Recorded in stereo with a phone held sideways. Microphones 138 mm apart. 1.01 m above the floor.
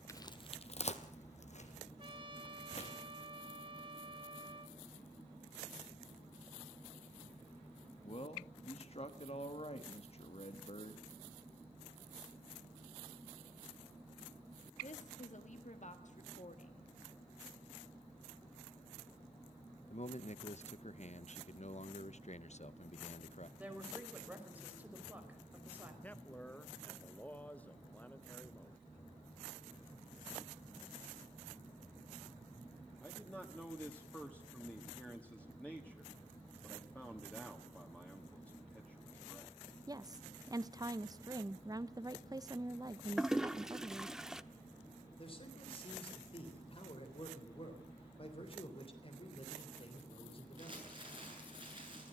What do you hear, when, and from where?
0.1 s footsteps: 25° left (ahead or behind), 1.5 m; by 2.9 s 50° left (ahead or behind), 4 m
2.0 s a trumpet: 40° right (ahead or behind), 1.3 m
8.0 s a man speaking: 50° left (ahead or behind), 1.3 m
14.8 s a woman speaking: 60° left (ahead or behind), 1.6 m
19.9 s a man speaking: 55° left (ahead or behind), 0.7 m
23.6 s a woman speaking: 10° right (ahead or behind), 5.5 m
26.0 s a man speaking: 10° left (ahead or behind), 0.8 m
33.0 s a man speaking: 10° left (ahead or behind), 1.6 m
39.9 s a woman speaking: 25° right (ahead or behind), 0.8 m
43.2 s a toilet flushing: 5° right (ahead or behind), 0.8 m
45.2 s a man speaking: 45° left (ahead or behind), 3.5 m
50.6 s crumpling: 35° right (ahead or behind), 8.5 m